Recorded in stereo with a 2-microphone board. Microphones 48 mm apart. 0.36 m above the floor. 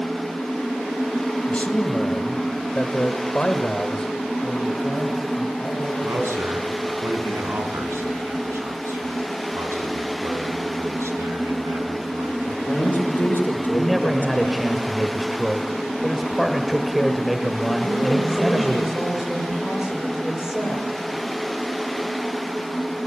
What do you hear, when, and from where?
1.5 s a man speaking: 25° left (ahead or behind), 2.5 m; by 5.9 s centre (ahead or behind), 4 m
6.0 s a man speaking: 75° right (ahead or behind), 3.5 m
12.5 s a man speaking: 45° left (ahead or behind), 6 m
13.8 s a man speaking: 5° right (ahead or behind), 1.3 m
17.8 s a woman speaking: 10° right (ahead or behind), 9 m